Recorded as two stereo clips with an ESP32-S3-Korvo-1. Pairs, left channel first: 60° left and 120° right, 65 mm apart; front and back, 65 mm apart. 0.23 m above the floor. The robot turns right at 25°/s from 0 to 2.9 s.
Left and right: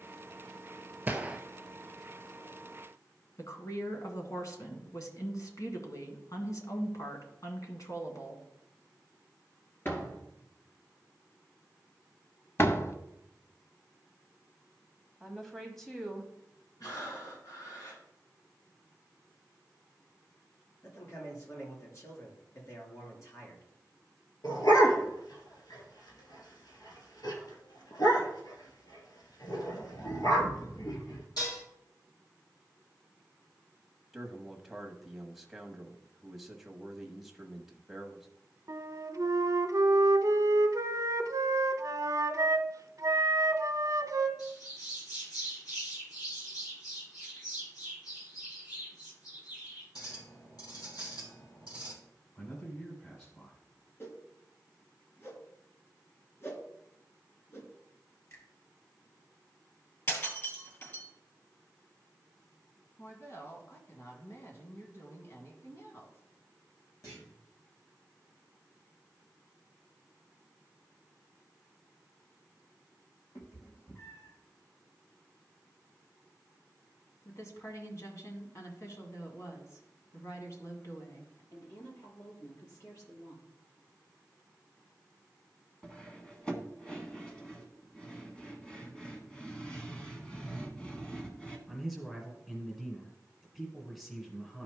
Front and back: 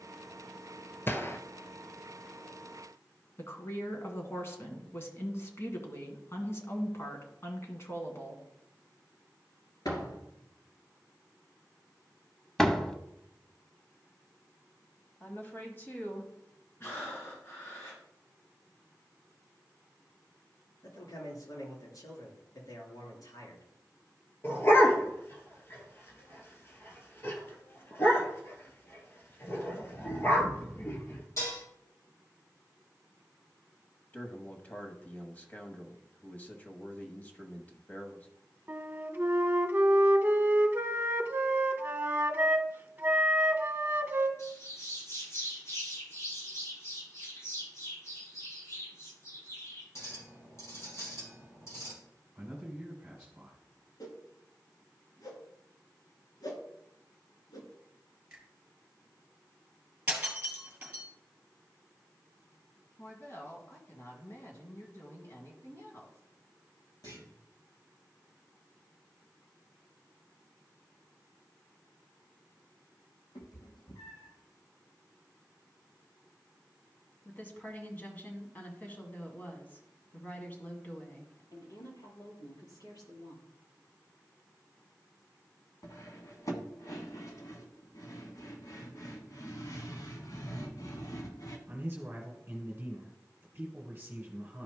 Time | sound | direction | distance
1.1 | a gunshot | 60° right | 0.7 m
3.4 | a woman speaking | 40° left | 1.8 m
9.8 | a door slam | 5° left | 2 m
12.6 | a door slam | 75° left | 0.8 m
15.2 | a woman speaking | 20° right | 1.6 m
16.8 | breathing | 45° left | 3 m
20.8 | a man speaking | 20° left | 3.5 m
24.4 | a dog barking | 55° left | 1.7 m
31.4 | dishes clattering | 40° left | 5 m
34.1 | a man speaking | 40° right | 1.0 m
38.7 | a flute | 125° right | 0.7 m
44.4 | a bird | 45° left | 3 m
50.0 | a clink | 45° left | 4 m
52.4 | a man speaking | 100° left | 2.5 m
54.0 | a whoosh | 10° left | 1.9 m
58.3 | a finger snap | 100° left | 3.5 m
60.1 | breaking glass | 110° left | 3 m
63.0 | a woman speaking | 25° left | 2 m
67.0 | a clunk | 25° left | 5 m
73.3 | a cat meowing | 10° left | 2 m
77.2 | a woman speaking | 55° left | 2.0 m
81.5 | a woman speaking | 20° left | 4.5 m
85.8 | cutlery clinking | 15° right | 1.3 m
91.7 | a man speaking | 140° left | 1.8 m